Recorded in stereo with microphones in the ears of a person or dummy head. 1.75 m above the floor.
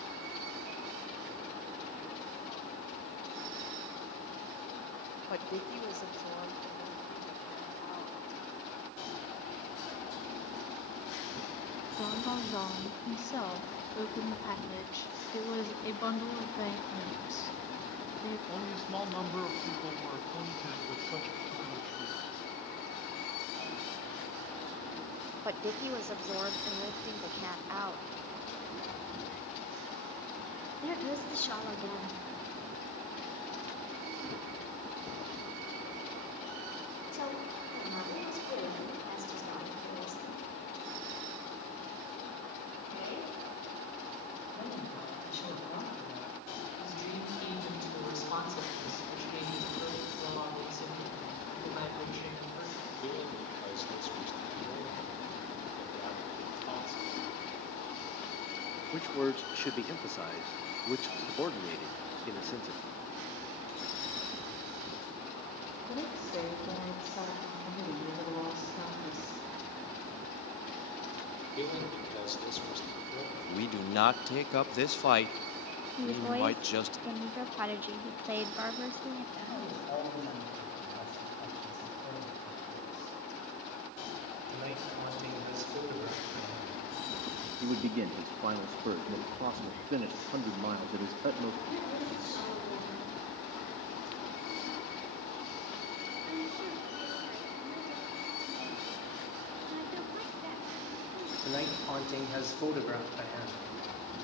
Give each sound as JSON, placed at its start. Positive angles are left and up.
{"t": 5.3, "sound": "a woman speaking", "side_deg": 45, "distance_m": 1.2}
{"t": 12.0, "sound": "a woman speaking", "side_deg": 20, "distance_m": 1.5}
{"t": 18.5, "sound": "a man speaking", "side_deg": 0, "distance_m": 1.8}
{"t": 25.4, "sound": "a woman speaking", "side_deg": -10, "distance_m": 0.8}
{"t": 30.8, "sound": "a woman speaking", "side_deg": 10, "distance_m": 2.0}
{"t": 37.1, "sound": "a woman speaking", "side_deg": 75, "distance_m": 6.0}
{"t": 42.9, "sound": "a woman speaking", "side_deg": 80, "distance_m": 10.0}
{"t": 44.5, "sound": "a woman speaking", "side_deg": 45, "distance_m": 9.0}
{"t": 46.8, "sound": "a woman speaking", "side_deg": 85, "distance_m": 7.0}
{"t": 53.0, "sound": "a man speaking", "side_deg": 40, "distance_m": 2.5}
{"t": 58.9, "sound": "a man speaking", "side_deg": 15, "distance_m": 0.7}
{"t": 65.9, "sound": "a woman speaking", "side_deg": 25, "distance_m": 3.0}
{"t": 71.6, "sound": "a man speaking", "side_deg": 35, "distance_m": 4.0}
{"t": 73.3, "sound": "a man speaking", "side_deg": 70, "distance_m": 0.6}
{"t": 76.0, "sound": "a woman speaking", "side_deg": -10, "distance_m": 0.6}
{"t": 79.3, "sound": "a man speaking", "side_deg": 35, "distance_m": 9.0}
{"t": 84.5, "sound": "a man speaking", "side_deg": -40, "distance_m": 5.0}
{"t": 87.6, "sound": "a man speaking", "side_deg": -40, "distance_m": 0.8}
{"t": 91.7, "sound": "a woman speaking", "side_deg": 65, "distance_m": 5.5}
{"t": 96.3, "sound": "a woman speaking", "side_deg": -40, "distance_m": 3.5}
{"t": 101.4, "sound": "a man speaking", "side_deg": 20, "distance_m": 3.5}